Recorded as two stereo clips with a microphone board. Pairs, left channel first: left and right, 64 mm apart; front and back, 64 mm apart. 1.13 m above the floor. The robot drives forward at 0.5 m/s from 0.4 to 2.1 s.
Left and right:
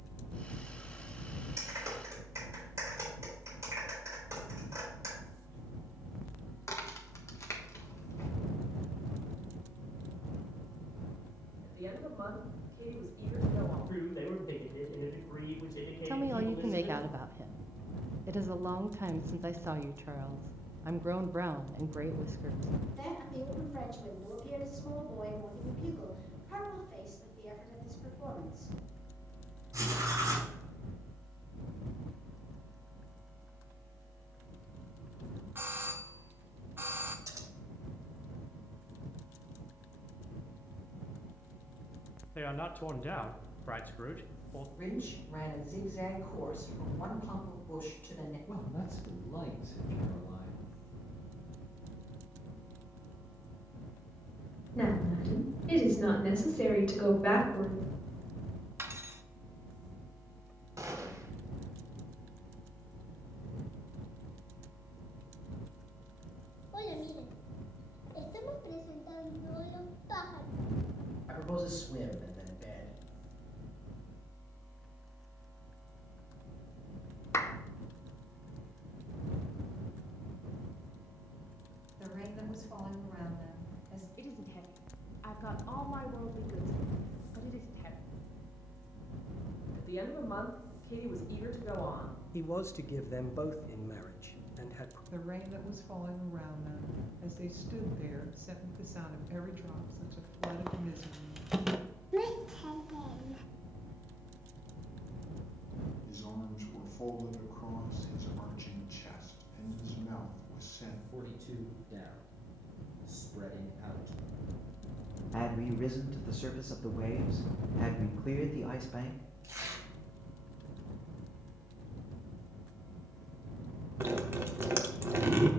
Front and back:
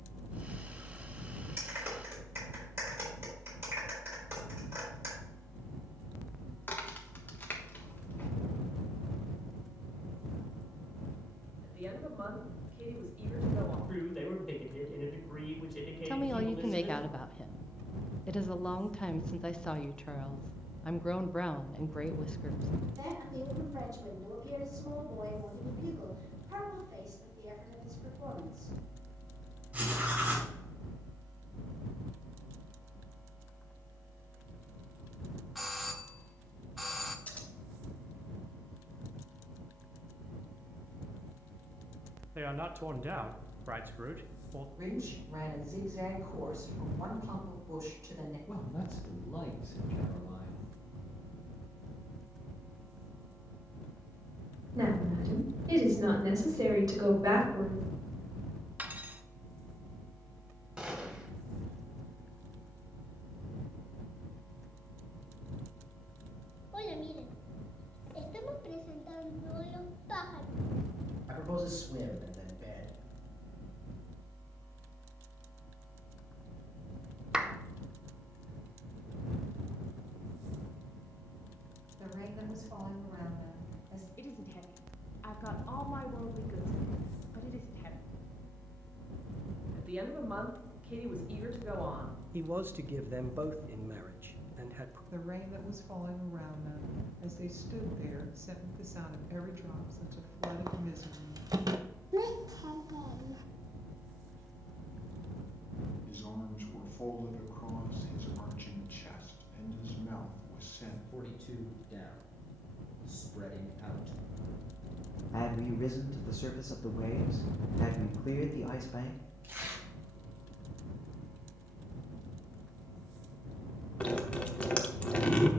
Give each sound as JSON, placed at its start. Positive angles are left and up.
{"t": 1.6, "sound": "a clap", "azimuth_deg": -130, "distance_m": 4.0}
{"t": 6.6, "sound": "a crack", "azimuth_deg": 55, "distance_m": 1.3}
{"t": 11.6, "sound": "a woman speaking", "azimuth_deg": -120, "distance_m": 4.0}
{"t": 13.9, "sound": "a man speaking", "azimuth_deg": 90, "distance_m": 3.5}
{"t": 16.1, "sound": "a woman speaking", "azimuth_deg": -70, "distance_m": 0.5}
{"t": 23.0, "sound": "a woman speaking", "azimuth_deg": 175, "distance_m": 3.5}
{"t": 29.7, "sound": "writing", "azimuth_deg": -115, "distance_m": 4.0}
{"t": 35.5, "sound": "a doorbell", "azimuth_deg": -90, "distance_m": 0.7}
{"t": 37.3, "sound": "scissors", "azimuth_deg": -65, "distance_m": 1.7}
{"t": 42.4, "sound": "a man speaking", "azimuth_deg": 140, "distance_m": 0.6}
{"t": 44.8, "sound": "a woman speaking", "azimuth_deg": 150, "distance_m": 4.0}
{"t": 48.5, "sound": "a man speaking", "azimuth_deg": 65, "distance_m": 1.3}
{"t": 54.8, "sound": "a woman speaking", "azimuth_deg": 165, "distance_m": 4.5}
{"t": 58.8, "sound": "cutlery clinking", "azimuth_deg": -125, "distance_m": 0.7}
{"t": 60.8, "sound": "a gunshot", "azimuth_deg": -105, "distance_m": 1.7}
{"t": 66.7, "sound": "a child speaking", "azimuth_deg": 75, "distance_m": 1.1}
{"t": 71.3, "sound": "a man speaking", "azimuth_deg": 165, "distance_m": 4.5}
{"t": 77.3, "sound": "a clap", "azimuth_deg": 105, "distance_m": 0.6}
{"t": 82.0, "sound": "a woman speaking", "azimuth_deg": -170, "distance_m": 3.0}
{"t": 84.2, "sound": "a woman speaking", "azimuth_deg": 50, "distance_m": 1.3}
{"t": 89.8, "sound": "a woman speaking", "azimuth_deg": 110, "distance_m": 1.5}
{"t": 92.3, "sound": "a man speaking", "azimuth_deg": 130, "distance_m": 0.6}
{"t": 95.1, "sound": "a woman speaking", "azimuth_deg": -145, "distance_m": 1.2}
{"t": 100.4, "sound": "a squeak", "azimuth_deg": -175, "distance_m": 0.6}
{"t": 102.1, "sound": "a child speaking", "azimuth_deg": -170, "distance_m": 0.7}
{"t": 106.1, "sound": "a man speaking", "azimuth_deg": 60, "distance_m": 1.6}
{"t": 111.1, "sound": "a man speaking", "azimuth_deg": -75, "distance_m": 1.1}
{"t": 115.3, "sound": "a man speaking", "azimuth_deg": 15, "distance_m": 0.8}
{"t": 119.4, "sound": "tearing paper", "azimuth_deg": -130, "distance_m": 1.7}
{"t": 124.0, "sound": "dripping", "azimuth_deg": -65, "distance_m": 0.9}